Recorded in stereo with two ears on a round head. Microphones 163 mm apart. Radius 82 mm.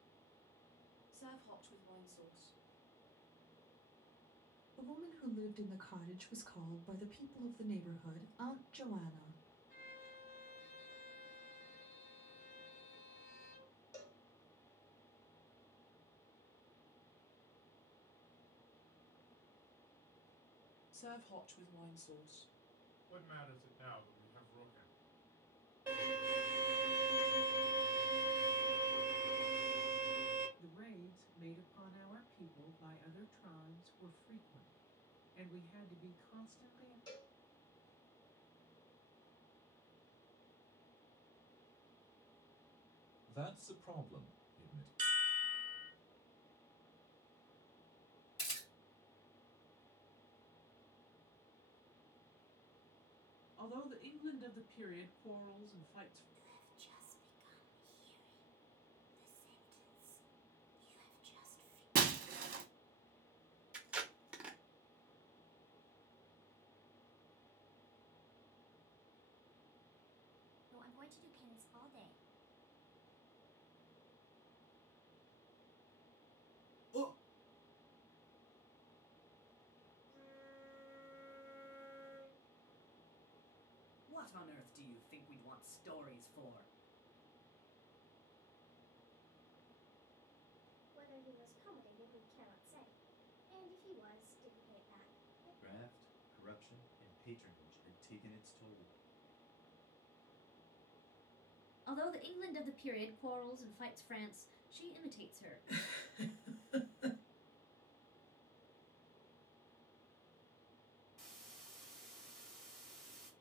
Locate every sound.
1.1 s a woman speaking: 70° left (ahead or behind), 0.9 m
4.8 s a woman speaking: 5° left (ahead or behind), 1.2 m
9.7 s a violin: 50° left (ahead or behind), 1.2 m
13.9 s a cowbell: 15° left (ahead or behind), 0.7 m
20.9 s a woman speaking: 40° left (ahead or behind), 0.8 m
23.1 s a man speaking: 25° left (ahead or behind), 2 m
25.9 s a violin: 10° right (ahead or behind), 2.0 m
30.6 s a woman speaking: 30° left (ahead or behind), 1.5 m
37.1 s a cowbell: 25° left (ahead or behind), 1.7 m
43.3 s a man speaking: 20° left (ahead or behind), 2 m
45.0 s a chime: 25° right (ahead or behind), 1.1 m
48.4 s a camera shutter: 35° left (ahead or behind), 2.0 m
53.6 s a woman speaking: 30° left (ahead or behind), 2.5 m
56.4 s whispering: 35° right (ahead or behind), 0.6 m
62.0 s breaking glass: 50° right (ahead or behind), 0.7 m
63.7 s tape being pulled: 5° right (ahead or behind), 0.7 m
70.7 s a woman speaking: 15° right (ahead or behind), 1.2 m
76.9 s a shout: 65° left (ahead or behind), 0.8 m
80.1 s a flute: 10° right (ahead or behind), 2 m
84.1 s a man speaking: 55° left (ahead or behind), 0.9 m
91.0 s a woman speaking: 20° right (ahead or behind), 0.8 m
95.6 s a man speaking: 65° left (ahead or behind), 0.6 m
101.9 s a woman speaking: 50° left (ahead or behind), 0.8 m
105.7 s a giggle: 80° left, 1.0 m
111.2 s a hiss: 5° left (ahead or behind), 1.5 m